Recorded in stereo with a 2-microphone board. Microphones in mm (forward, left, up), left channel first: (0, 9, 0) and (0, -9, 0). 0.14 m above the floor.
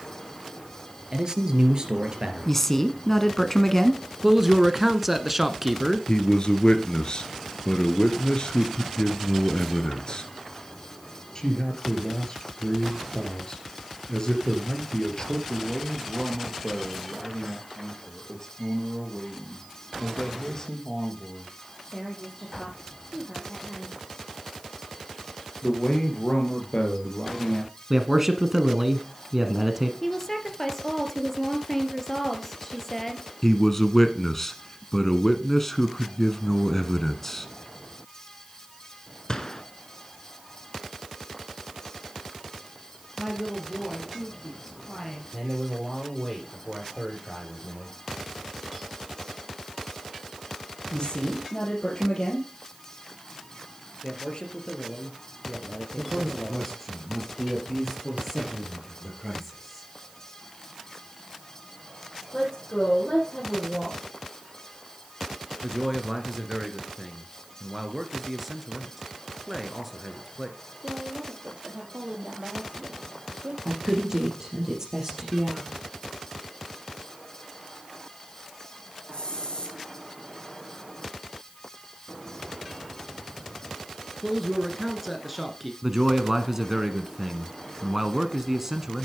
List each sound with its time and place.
1.1 s a man speaking: 45° right (ahead or behind), 3 m
2.5 s a woman speaking: 15° left (ahead or behind), 1.2 m
4.2 s a man speaking: 15° right (ahead or behind), 1.2 m
6.1 s a man speaking: 50° left (ahead or behind), 1.9 m
11.3 s a man speaking: 35° left (ahead or behind), 3 m
15.5 s a man speaking: 40° left (ahead or behind), 3.5 m
21.8 s a woman speaking: 25° left (ahead or behind), 4 m
25.6 s a man speaking: 65° left (ahead or behind), 3.5 m
27.9 s a man speaking: 20° right (ahead or behind), 1.3 m
30.0 s a woman speaking: 10° left (ahead or behind), 2.5 m
33.4 s a man speaking: 20° left (ahead or behind), 1.3 m
39.3 s a gunshot: 35° left (ahead or behind), 1.5 m
43.2 s a woman speaking: 5° left (ahead or behind), 3.5 m
45.3 s a man speaking: 5° right (ahead or behind), 6.5 m
50.9 s a woman speaking: 55° left (ahead or behind), 4 m
54.0 s a man speaking: 55° left (ahead or behind), 3.5 m
56.0 s a man speaking: 10° left (ahead or behind), 3.5 m
62.3 s a woman speaking: 35° left (ahead or behind), 6 m
65.6 s a man speaking: centre (ahead or behind), 2 m
70.8 s a woman speaking: 70° right (ahead or behind), 4.5 m
73.7 s a woman speaking: 35° right (ahead or behind), 4.5 m
79.1 s a hiss: 60° left (ahead or behind), 3.5 m
84.2 s a man speaking: 10° right (ahead or behind), 1.6 m
85.8 s a man speaking: 20° right (ahead or behind), 1.0 m